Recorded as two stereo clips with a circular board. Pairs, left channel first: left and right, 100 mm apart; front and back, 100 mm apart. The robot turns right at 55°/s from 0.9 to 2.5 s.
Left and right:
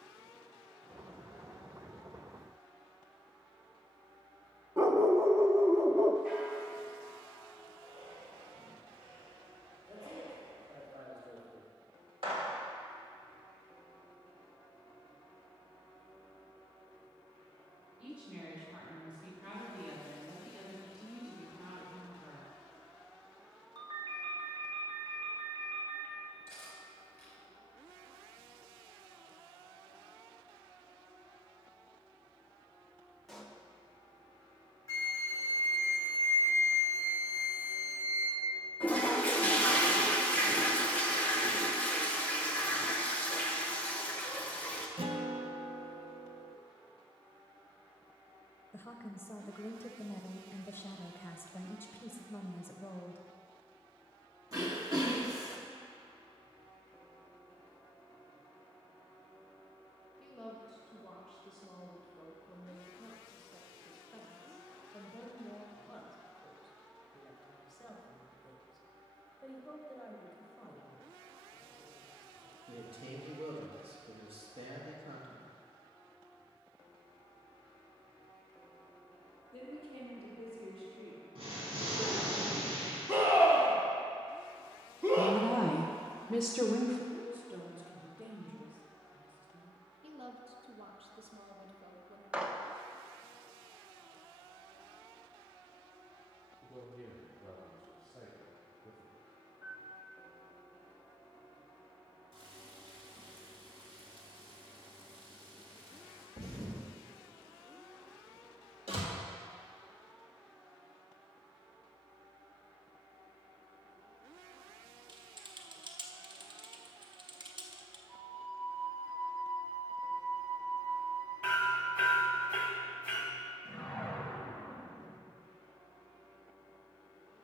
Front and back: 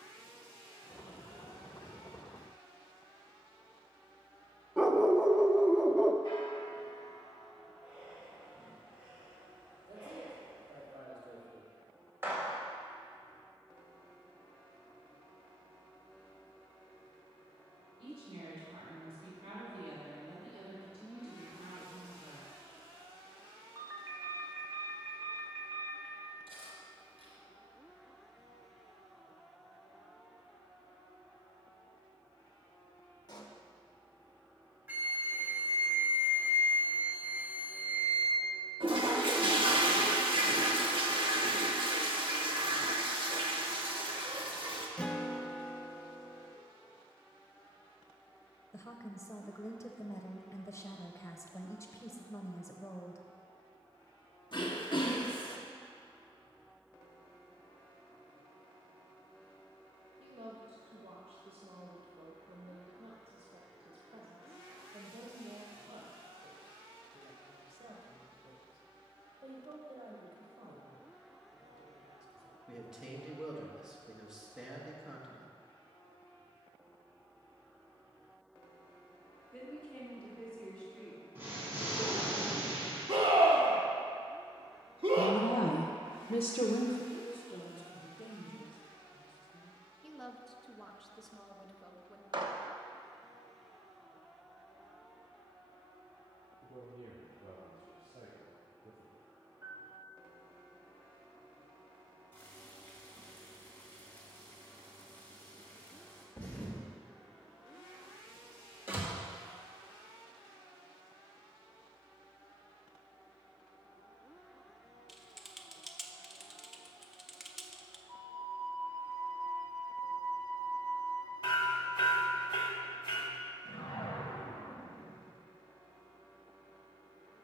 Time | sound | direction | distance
4.8 | a dog barking | 105° right | 0.5 m
6.2 | a bell | 10° right | 1.0 m
7.8 | breathing | 105° right | 3 m
9.9 | a man speaking | 135° right | 3 m
12.2 | a gunshot | 115° right | 1.8 m
18.0 | a woman speaking | 165° right | 2.5 m
23.8 | a ringtone | 130° right | 1.5 m
26.5 | cutlery clinking | 170° left | 3 m
33.3 | a pop | 5° left | 0.8 m
34.9 | a flute | 120° left | 0.8 m
38.8 | a toilet flushing | 165° left | 0.8 m
45.0 | a guitar | 80° right | 0.6 m
48.7 | a woman speaking | 40° left | 0.7 m
54.5 | throat clearing | 35° right | 1.0 m
60.2 | a woman speaking | 175° left | 1.1 m
65.7 | a woman speaking | straight behind | 1.7 m
72.7 | a man speaking | 100° right | 1.6 m
79.5 | a woman speaking | 80° right | 2.5 m
81.3 | an explosion | 115° right | 3 m
83.1 | a scream | 155° right | 1.3 m
85.2 | a woman speaking | straight ahead | 0.7 m
87.1 | a woman speaking | 20° right | 1.1 m
90.0 | a woman speaking | 85° right | 1.0 m
92.3 | a gunshot | 165° right | 0.6 m
96.6 | a man speaking | 170° left | 2.5 m
99.6 | a piano | 135° right | 1.4 m
102.3 | boiling | 70° right | 2 m
106.4 | a thud | 70° right | 1.9 m
108.9 | a door slam | 110° right | 1.5 m
115.1 | typing on a keyboard | 90° right | 0.6 m
118.1 | a flute | 105° right | 2.5 m
121.4 | hammering | 20° left | 1.0 m
123.7 | a whoosh | 10° left | 1.1 m